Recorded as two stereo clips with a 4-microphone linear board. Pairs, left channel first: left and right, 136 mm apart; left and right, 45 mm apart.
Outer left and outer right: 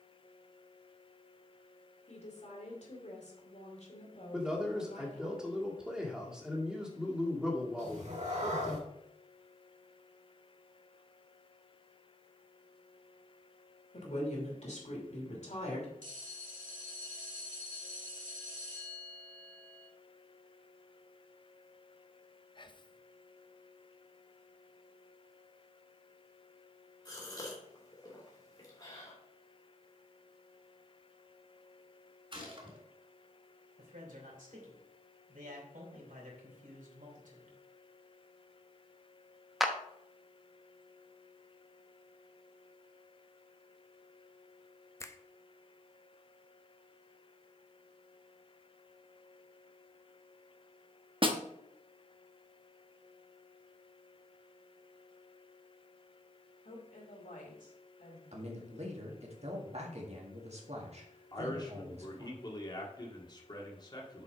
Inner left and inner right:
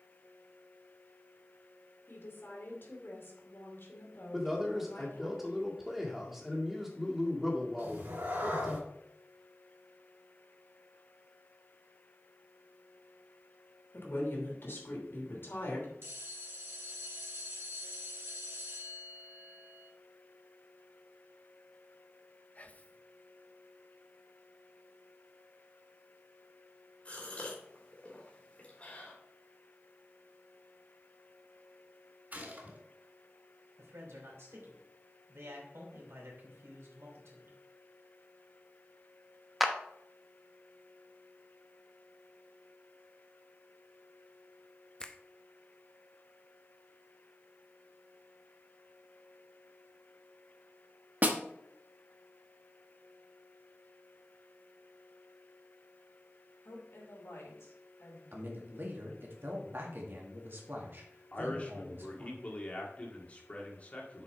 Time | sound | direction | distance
2.1 | a woman speaking | 60° left (ahead or behind) | 2 m
4.3 | a man speaking | 5° right (ahead or behind) | 1.9 m
7.8 | a cat meowing | 60° right (ahead or behind) | 3 m
13.9 | a woman speaking | 60° left (ahead or behind) | 3 m
16.0 | a bell | 70° right (ahead or behind) | 1.9 m
22.6 | whispering | 35° left (ahead or behind) | 0.7 m
27.1 | a gasp | 30° left (ahead or behind) | 2.5 m
32.3 | a gunshot | 40° right (ahead or behind) | 3.5 m
33.8 | a man speaking | 80° right | 3 m
39.6 | a clap | centre (ahead or behind) | 0.8 m
45.0 | a finger snap | 20° left (ahead or behind) | 0.5 m
51.2 | a snare drum | 40° right (ahead or behind) | 0.9 m
56.6 | a woman speaking | 80° left | 3 m
58.3 | a man speaking | 55° right (ahead or behind) | 1.8 m
61.3 | a man speaking | 30° left (ahead or behind) | 1.7 m